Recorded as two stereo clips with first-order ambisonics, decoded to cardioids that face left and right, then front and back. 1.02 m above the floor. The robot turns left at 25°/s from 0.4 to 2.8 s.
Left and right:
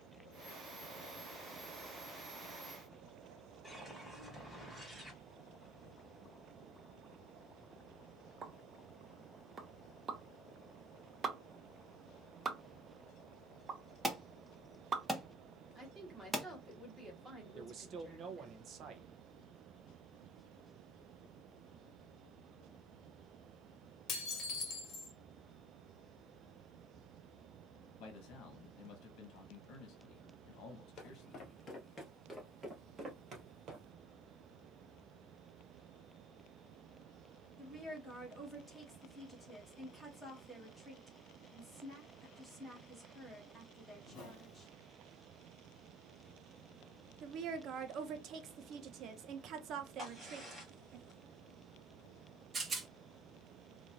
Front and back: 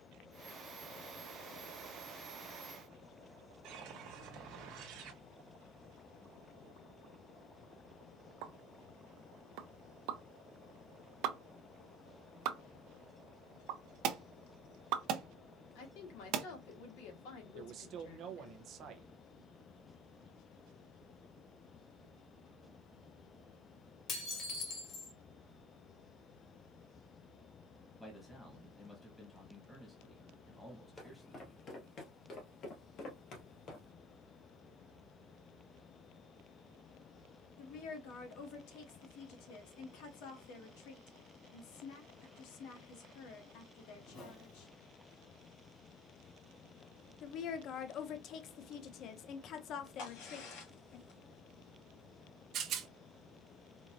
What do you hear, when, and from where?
3.6 s a whoosh: 175° right, 1.3 m
8.4 s a pop: 160° right, 0.6 m
14.0 s an alarm: 175° right, 0.7 m
15.8 s a woman speaking: 5° right, 1.6 m
17.6 s a man speaking: 140° right, 0.7 m
24.1 s dishes clattering: 45° left, 1.5 m
28.0 s a man speaking: 85° left, 1.3 m
31.0 s footsteps: 65° left, 1.3 m; by 33.9 s 45° right, 1.6 m
37.6 s a woman speaking: straight ahead, 1.6 m
44.0 s a whoosh: 50° left, 1.7 m
47.2 s a woman speaking: 45° right, 0.5 m
50.0 s a crack: 15° right, 2 m
52.5 s a rattle: 150° right, 0.8 m